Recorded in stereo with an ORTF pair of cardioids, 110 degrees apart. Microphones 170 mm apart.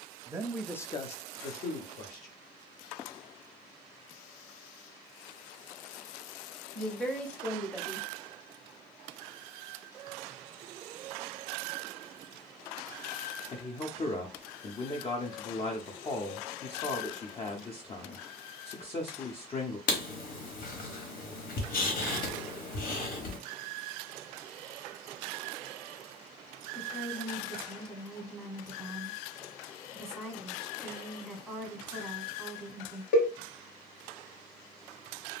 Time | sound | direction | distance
0.3 | a man speaking | 20° right | 0.6 m
6.8 | a woman speaking | 5° left | 0.7 m
13.5 | a man speaking | 35° left | 0.6 m
19.9 | writing | 60° left | 1.0 m
26.8 | a woman speaking | 5° left | 0.9 m
33.1 | a cowbell | 60° left | 0.7 m